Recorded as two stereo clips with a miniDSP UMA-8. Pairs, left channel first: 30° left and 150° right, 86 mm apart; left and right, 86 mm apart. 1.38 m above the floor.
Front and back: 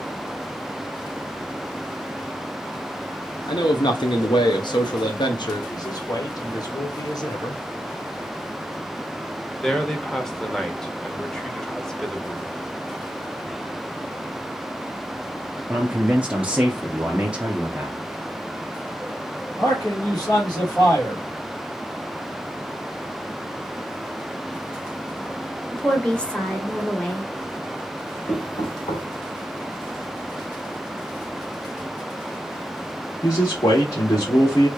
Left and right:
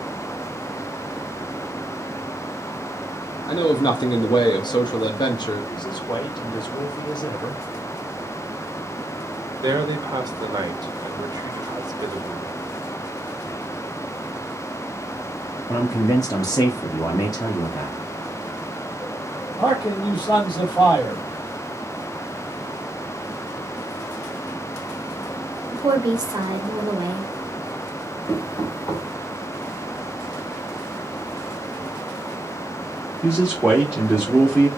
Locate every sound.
3.5 s a man speaking: 60° left, 0.6 m
5.7 s a man speaking: 65° left, 0.9 m
9.6 s a man speaking: 55° right, 0.8 m
15.7 s a man speaking: 135° left, 0.6 m
19.6 s a man speaking: 70° left, 1.8 m
25.7 s a woman speaking: 45° right, 1.0 m
28.3 s knocking: 25° left, 2.0 m
33.2 s a man speaking: straight ahead, 1.2 m